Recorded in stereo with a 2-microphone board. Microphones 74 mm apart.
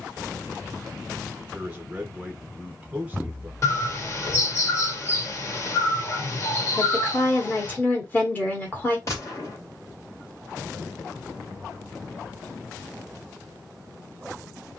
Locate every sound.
1.5 s a man speaking: 20° right (ahead or behind), 1.4 m
3.6 s a bird: 40° left (ahead or behind), 1.1 m
6.8 s a woman speaking: 25° left (ahead or behind), 1.2 m
9.1 s a gunshot: 45° left (ahead or behind), 1.8 m